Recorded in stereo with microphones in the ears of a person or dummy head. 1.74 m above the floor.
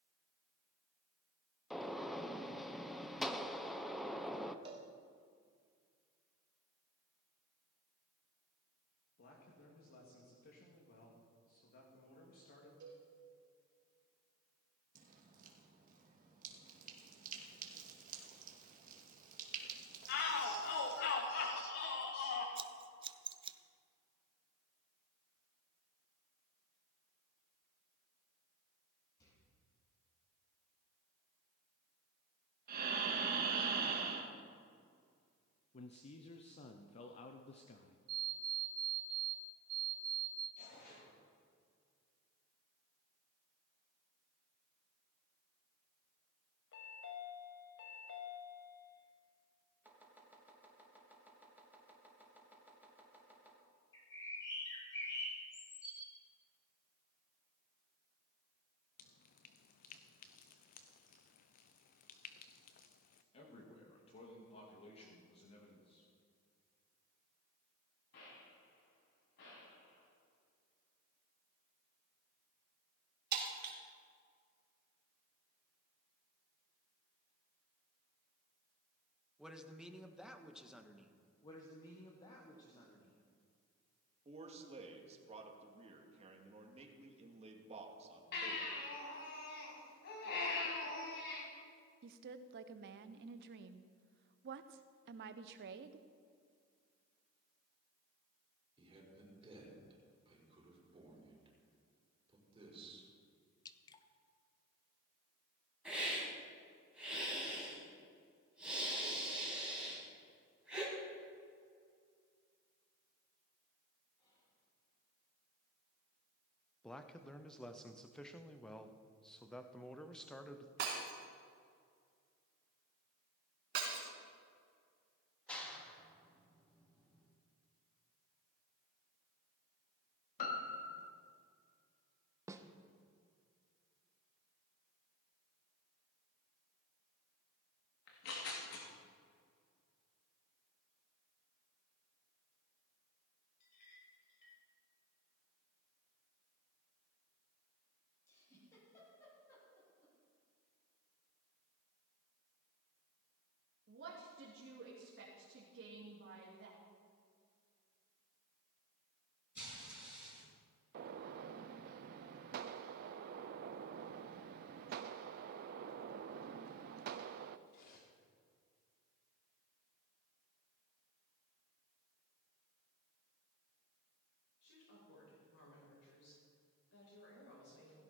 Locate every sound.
1.7 s a gunshot: 5° left (ahead or behind), 0.9 m
4.7 s a cowbell: 30° right (ahead or behind), 1.3 m
9.2 s a man speaking: 50° left (ahead or behind), 2.5 m
12.8 s a cowbell: 70° right (ahead or behind), 4.5 m
14.9 s dripping: 50° right (ahead or behind), 2 m
20.1 s a shout: 55° left (ahead or behind), 1.4 m
22.6 s scissors: 25° right (ahead or behind), 0.8 m
29.2 s a door slam: 25° left (ahead or behind), 7.5 m
32.7 s breathing: 55° right (ahead or behind), 1.9 m
35.7 s a man speaking: 35° left (ahead or behind), 0.9 m
38.1 s an alarm clock: 60° right (ahead or behind), 3 m
40.6 s tearing paper: 55° left (ahead or behind), 6 m
46.7 s a chime: 75° left (ahead or behind), 2.0 m
49.9 s chopping: 5° right (ahead or behind), 3 m
53.9 s a bird: 25° left (ahead or behind), 6 m
59.0 s dripping: 50° left (ahead or behind), 0.7 m
63.3 s a man speaking: 30° left (ahead or behind), 2 m
68.1 s a gunshot: 55° left (ahead or behind), 7 m
73.3 s breaking glass: 60° right (ahead or behind), 3 m
79.4 s a man speaking: centre (ahead or behind), 1.4 m
81.4 s a man speaking: 20° left (ahead or behind), 1.4 m
84.2 s a man speaking: 35° right (ahead or behind), 2.5 m
88.3 s a baby crying: 70° left (ahead or behind), 4.5 m
92.0 s a woman speaking: 60° right (ahead or behind), 0.8 m
98.8 s a man speaking: 30° right (ahead or behind), 5 m
103.7 s dripping: 30° left (ahead or behind), 1.0 m
105.8 s a hiss: 5° right (ahead or behind), 6.5 m
114.2 s whispering: 35° left (ahead or behind), 6.5 m
116.8 s a man speaking: centre (ahead or behind), 0.8 m
120.8 s breaking glass: 60° right (ahead or behind), 3.5 m
125.5 s a clap: 10° left (ahead or behind), 2.5 m
130.4 s a piano: 55° left (ahead or behind), 1.9 m
132.5 s a snare drum: 20° right (ahead or behind), 1.1 m
138.1 s tearing paper: 60° left (ahead or behind), 2.5 m
143.6 s a clink: 50° left (ahead or behind), 5 m
148.3 s a giggle: 20° left (ahead or behind), 8 m
153.9 s a woman speaking: 65° right (ahead or behind), 2.5 m
159.6 s frying: 5° right (ahead or behind), 7 m
160.9 s a gunshot: 55° right (ahead or behind), 0.6 m
167.7 s cutlery clinking: 55° left (ahead or behind), 3 m
174.6 s a woman speaking: 70° left (ahead or behind), 6 m